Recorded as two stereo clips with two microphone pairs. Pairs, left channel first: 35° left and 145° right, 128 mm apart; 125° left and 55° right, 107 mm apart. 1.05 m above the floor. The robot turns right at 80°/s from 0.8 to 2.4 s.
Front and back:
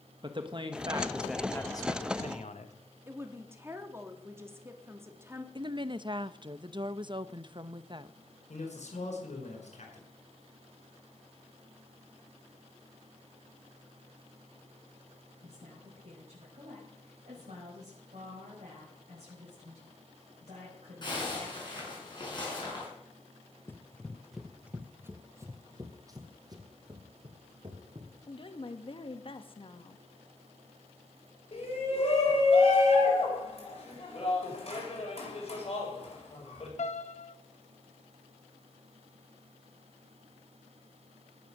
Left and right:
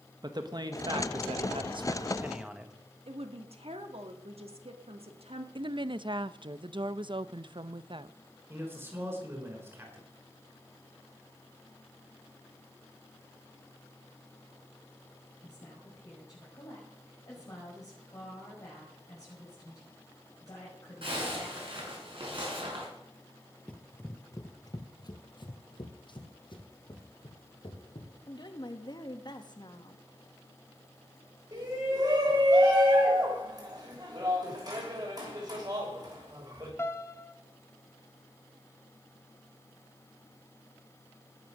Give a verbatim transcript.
But the plain fact is that you haven't spent a penny on it. It would be terrible if we just skipped from September. In the minute after, the door was opened from without. And it's the smallest movement as captain. Miss Mapp appeared to recollect and smiled as far back as her wisdom teeth. Diet couldn't be I'm doing my very best now.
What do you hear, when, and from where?
0.2 s a man speaking: 100° right, 1.4 m; by 2.7 s 25° left, 1.4 m
3.1 s a woman speaking: 80° right, 1.9 m
5.5 s a woman speaking: 100° right, 0.6 m
8.5 s a man speaking: 10° left, 5 m
15.4 s a woman speaking: straight behind, 6 m
21.0 s a zipper: 20° right, 6 m
23.7 s running footsteps: 70° left, 1.1 m; by 28.1 s 160° left, 3.5 m
28.3 s a woman speaking: 80° left, 1.4 m
31.5 s a shout: 5° right, 6 m
36.8 s a piano: 55° left, 1.2 m